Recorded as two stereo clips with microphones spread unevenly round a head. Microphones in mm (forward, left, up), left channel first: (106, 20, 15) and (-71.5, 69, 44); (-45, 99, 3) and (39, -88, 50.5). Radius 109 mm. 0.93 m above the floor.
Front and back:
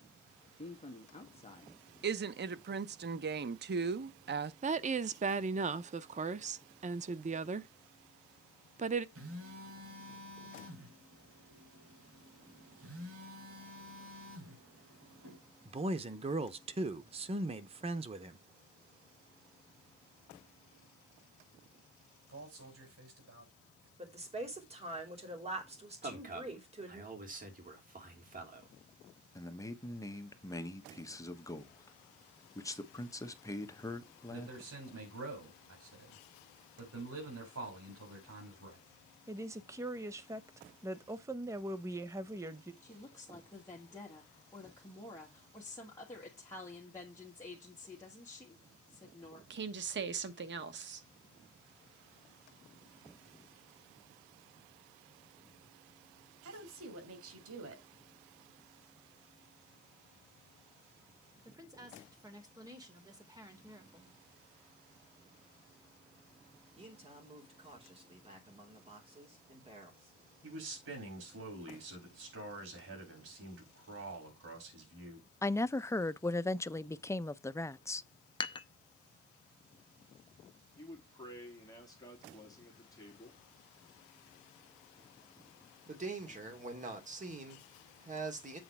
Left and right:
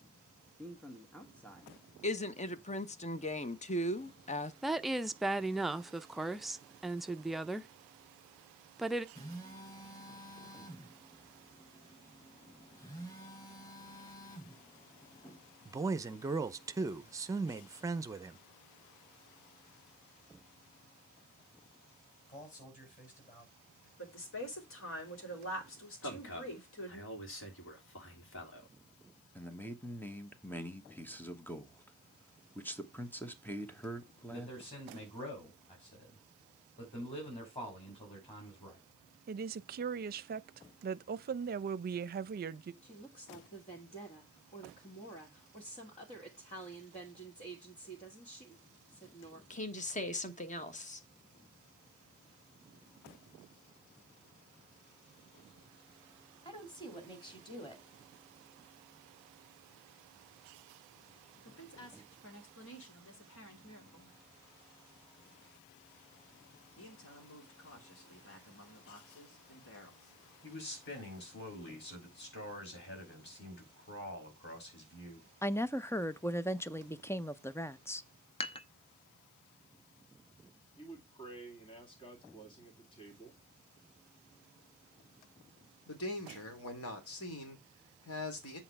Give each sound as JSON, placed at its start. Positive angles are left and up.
{"t": 0.6, "sound": "a man speaking", "azimuth_deg": 35, "distance_m": 1.7}
{"t": 2.0, "sound": "a woman speaking", "azimuth_deg": 145, "distance_m": 0.7}
{"t": 4.6, "sound": "a woman speaking", "azimuth_deg": 180, "distance_m": 0.5}
{"t": 9.2, "sound": "a phone buzzing", "azimuth_deg": -175, "distance_m": 4.5}
{"t": 15.7, "sound": "a man speaking", "azimuth_deg": -150, "distance_m": 0.7}
{"t": 22.3, "sound": "a man speaking", "azimuth_deg": 165, "distance_m": 6.0}
{"t": 24.0, "sound": "a woman speaking", "azimuth_deg": 105, "distance_m": 3.5}
{"t": 26.0, "sound": "a man speaking", "azimuth_deg": 120, "distance_m": 3.5}
{"t": 29.4, "sound": "a man speaking", "azimuth_deg": 45, "distance_m": 1.2}
{"t": 34.3, "sound": "a man speaking", "azimuth_deg": 175, "distance_m": 4.5}
{"t": 39.3, "sound": "a woman speaking", "azimuth_deg": -115, "distance_m": 0.6}
{"t": 42.8, "sound": "a woman speaking", "azimuth_deg": 60, "distance_m": 2.0}
{"t": 49.5, "sound": "a woman speaking", "azimuth_deg": 150, "distance_m": 1.3}
{"t": 56.5, "sound": "a woman speaking", "azimuth_deg": 180, "distance_m": 2.5}
{"t": 61.5, "sound": "a woman speaking", "azimuth_deg": 95, "distance_m": 3.0}
{"t": 66.8, "sound": "a man speaking", "azimuth_deg": 105, "distance_m": 2.5}
{"t": 70.4, "sound": "a man speaking", "azimuth_deg": 155, "distance_m": 5.0}
{"t": 75.4, "sound": "a woman speaking", "azimuth_deg": 50, "distance_m": 0.5}
{"t": 78.4, "sound": "dishes clattering", "azimuth_deg": 50, "distance_m": 0.8}
{"t": 80.8, "sound": "a man speaking", "azimuth_deg": 50, "distance_m": 2.5}
{"t": 85.9, "sound": "a man speaking", "azimuth_deg": 115, "distance_m": 2.5}